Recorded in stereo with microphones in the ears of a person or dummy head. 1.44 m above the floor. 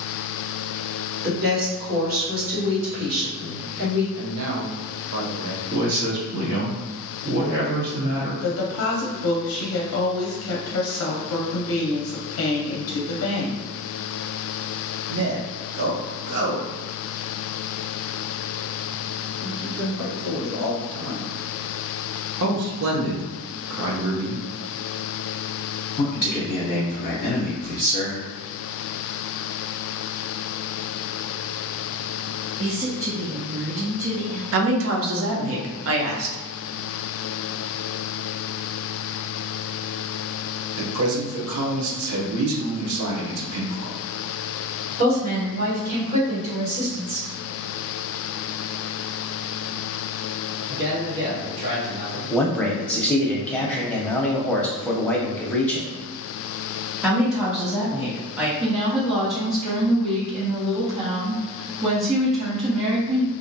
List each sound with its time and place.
1.2 s a woman speaking: 45° right (ahead or behind), 1.5 m
4.2 s a man speaking: 65° right (ahead or behind), 0.7 m
5.7 s a man speaking: 35° right (ahead or behind), 1.1 m
8.4 s a woman speaking: 70° left (ahead or behind), 0.5 m
15.1 s a man speaking: 80° right, 1.5 m
19.4 s a man speaking: 85° right, 1.3 m
22.4 s a man speaking: 70° right (ahead or behind), 0.8 m
26.0 s a man speaking: 40° left (ahead or behind), 1.0 m
32.6 s a woman speaking: 35° right (ahead or behind), 0.5 m
34.5 s a woman speaking: 65° right (ahead or behind), 0.6 m
40.8 s a man speaking: 85° right, 0.8 m
45.0 s a woman speaking: 45° right (ahead or behind), 1.6 m
50.7 s a man speaking: 50° right (ahead or behind), 1.7 m
52.3 s a man speaking: 5° left (ahead or behind), 0.6 m
57.0 s a woman speaking: 5° right (ahead or behind), 0.8 m
58.6 s a woman speaking: 30° right (ahead or behind), 0.9 m